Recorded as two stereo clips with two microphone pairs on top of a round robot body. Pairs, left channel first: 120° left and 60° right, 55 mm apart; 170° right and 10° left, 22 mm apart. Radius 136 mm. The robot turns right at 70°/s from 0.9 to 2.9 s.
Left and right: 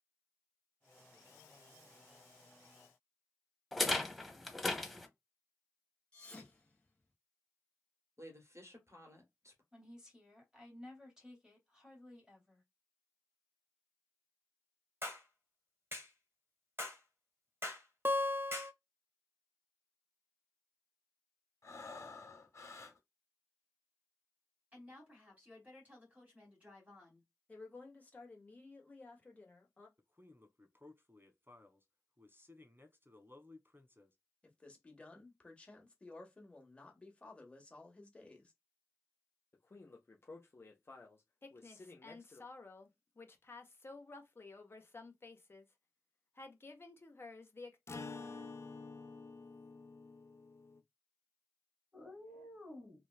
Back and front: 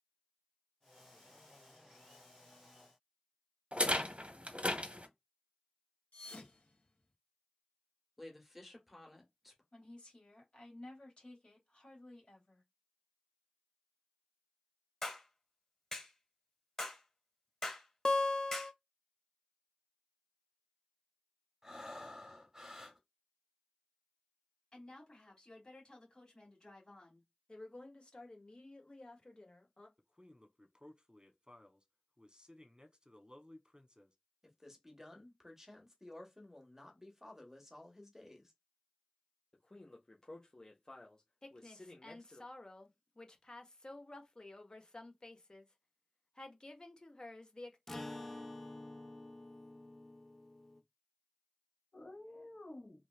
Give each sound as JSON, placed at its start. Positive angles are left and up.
{"t": 3.7, "sound": "a rattle", "azimuth_deg": 30, "distance_m": 0.8}
{"t": 6.1, "sound": "a thud", "azimuth_deg": -170, "distance_m": 1.6}
{"t": 8.2, "sound": "a woman speaking", "azimuth_deg": -75, "distance_m": 2.0}
{"t": 9.7, "sound": "a woman speaking", "azimuth_deg": -140, "distance_m": 2.5}
{"t": 15.0, "sound": "a clap", "azimuth_deg": -105, "distance_m": 2.0}
{"t": 18.1, "sound": "a guitar", "azimuth_deg": -110, "distance_m": 0.6}
{"t": 21.6, "sound": "breathing", "azimuth_deg": 85, "distance_m": 1.2}
{"t": 24.7, "sound": "a woman speaking", "azimuth_deg": -125, "distance_m": 2.5}
{"t": 27.5, "sound": "a woman speaking", "azimuth_deg": 170, "distance_m": 1.9}
{"t": 30.0, "sound": "a man speaking", "azimuth_deg": -35, "distance_m": 1.1}
{"t": 34.4, "sound": "a man speaking", "azimuth_deg": 75, "distance_m": 1.4}
{"t": 39.5, "sound": "a man speaking", "azimuth_deg": 140, "distance_m": 1.2}
{"t": 41.4, "sound": "a woman speaking", "azimuth_deg": 150, "distance_m": 1.3}
{"t": 47.9, "sound": "a guitar", "azimuth_deg": 115, "distance_m": 0.6}
{"t": 51.9, "sound": "a cat meowing", "azimuth_deg": -140, "distance_m": 2.5}